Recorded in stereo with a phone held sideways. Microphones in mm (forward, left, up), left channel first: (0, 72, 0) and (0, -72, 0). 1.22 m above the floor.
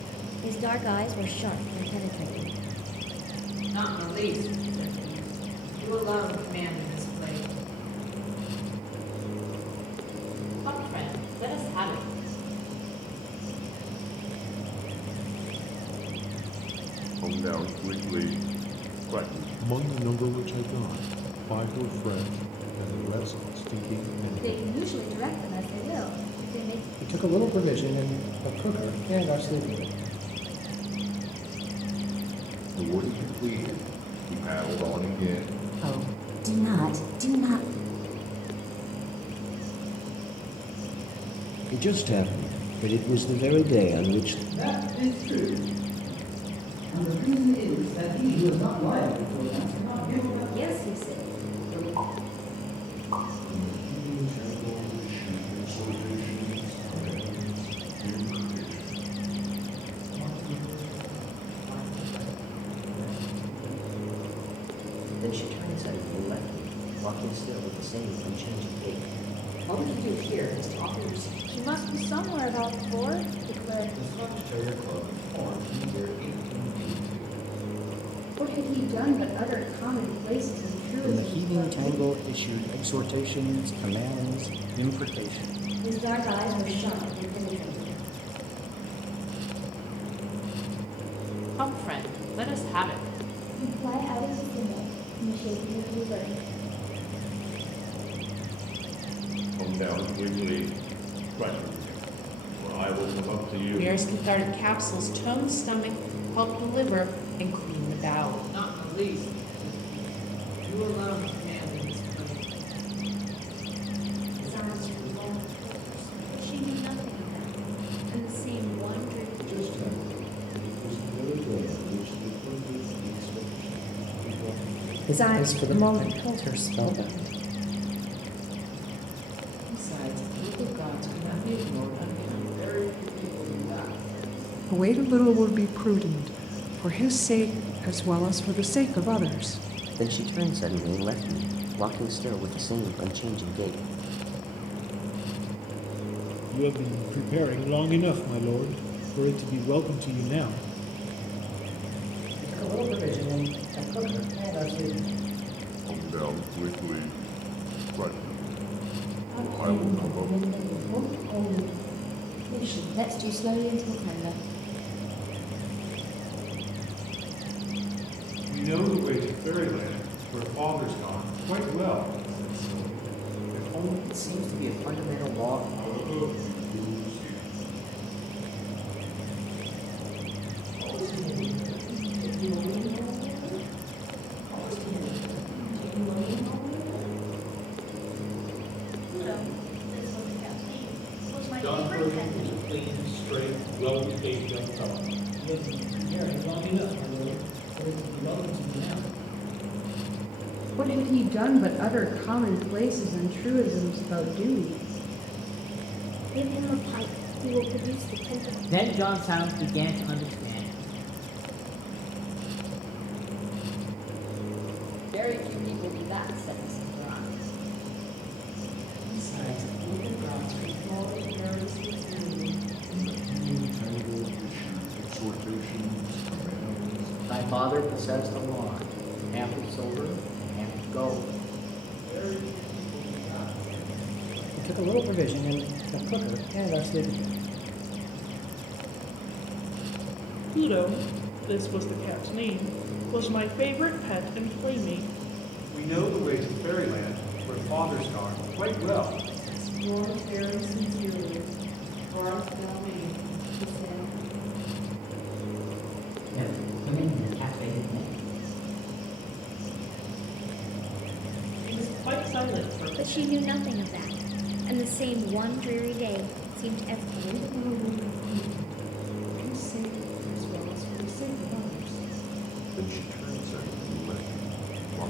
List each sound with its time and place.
0.4 s a woman speaking: 75° left (ahead or behind), 0.6 m
3.7 s a woman speaking: 75° left (ahead or behind), 3.5 m
10.7 s a woman speaking: 60° right (ahead or behind), 3 m
17.2 s a man speaking: 25° right (ahead or behind), 0.7 m
19.6 s a man speaking: 50° left (ahead or behind), 0.5 m
24.4 s a woman speaking: 25° left (ahead or behind), 1.4 m
27.0 s a man speaking: 45° left (ahead or behind), 1.1 m
32.7 s a man speaking: 25° right (ahead or behind), 1.2 m
35.8 s a woman speaking: 20° right (ahead or behind), 0.9 m
41.7 s a man speaking: 70° left (ahead or behind), 0.7 m
44.5 s a man speaking: 85° left, 4.5 m
50.5 s a woman speaking: 45° left (ahead or behind), 1.6 m
52.0 s a pop: 60° right (ahead or behind), 2.5 m
53.4 s a man speaking: 50° left (ahead or behind), 4.5 m
60.1 s a man speaking: 65° left (ahead or behind), 3.5 m
65.2 s a man speaking: 55° right (ahead or behind), 1.6 m
69.7 s a man speaking: 80° left, 2.5 m
71.5 s a woman speaking: 30° left (ahead or behind), 0.9 m
74.0 s a man speaking: 65° right (ahead or behind), 3 m
78.4 s a woman speaking: 50° right (ahead or behind), 2.5 m
81.0 s a man speaking: 35° right (ahead or behind), 0.6 m
85.8 s a woman speaking: 80° right, 3 m
91.6 s a woman speaking: centre (ahead or behind), 1.5 m
93.6 s a woman speaking: 30° left (ahead or behind), 1.0 m
99.6 s a man speaking: 70° right (ahead or behind), 1.8 m
103.8 s a woman speaking: 70° left (ahead or behind), 1.0 m
108.5 s a woman speaking: 55° left (ahead or behind), 2.5 m
114.4 s a woman speaking: 80° left, 5 m
116.3 s a woman speaking: 70° right (ahead or behind), 1.4 m
119.4 s a man speaking: 85° right, 3 m
125.1 s a woman speaking: 70° left (ahead or behind), 0.8 m
129.7 s a woman speaking: 60° right (ahead or behind), 1.7 m
132.5 s a woman speaking: 70° left (ahead or behind), 3.5 m
134.7 s a woman speaking: centre (ahead or behind), 0.6 m
140.0 s a man speaking: 30° right (ahead or behind), 0.6 m
146.5 s a man speaking: 60° left (ahead or behind), 0.5 m
152.4 s a man speaking: 25° right (ahead or behind), 2.5 m
155.9 s a man speaking: 30° right (ahead or behind), 0.7 m
159.3 s a woman speaking: 70° right (ahead or behind), 2.5 m
163.0 s a woman speaking: 25° right (ahead or behind), 1.3 m
168.5 s a man speaking: 55° right (ahead or behind), 2.5 m
174.1 s a man speaking: 25° right (ahead or behind), 1.5 m
175.8 s a man speaking: 75° left (ahead or behind), 5 m
180.8 s a woman speaking: 55° left (ahead or behind), 4.5 m
184.5 s a woman speaking: 70° left (ahead or behind), 5.5 m
189.1 s a woman speaking: 15° left (ahead or behind), 3 m
191.6 s a man speaking: 40° left (ahead or behind), 4 m
195.4 s a man speaking: 60° left (ahead or behind), 4 m
200.8 s a woman speaking: 10° right (ahead or behind), 1.1 m
206.3 s a woman speaking: 60° right (ahead or behind), 0.7 m
208.7 s a man speaking: 20° left (ahead or behind), 0.7 m
215.1 s a woman speaking: 45° right (ahead or behind), 1.1 m
219.1 s a woman speaking: 80° right, 3.5 m
220.8 s a woman speaking: 60° right (ahead or behind), 3 m
222.9 s a man speaking: 20° right (ahead or behind), 1.1 m
227.3 s a man speaking: 10° left (ahead or behind), 1.2 m
232.1 s a woman speaking: 45° left (ahead or behind), 4.5 m
234.6 s a man speaking: 60° left (ahead or behind), 0.8 m
240.6 s a woman speaking: 55° left (ahead or behind), 0.8 m
245.7 s a man speaking: 35° left (ahead or behind), 2.5 m
249.8 s a woman speaking: 90° left, 4.5 m
256.3 s a man speaking: 45° left (ahead or behind), 5.5 m
261.7 s a woman speaking: 80° left, 2.5 m
263.0 s a woman speaking: 70° right (ahead or behind), 0.8 m
267.1 s a woman speaking: 50° right (ahead or behind), 1.9 m
272.8 s a man speaking: 20° left (ahead or behind), 1.4 m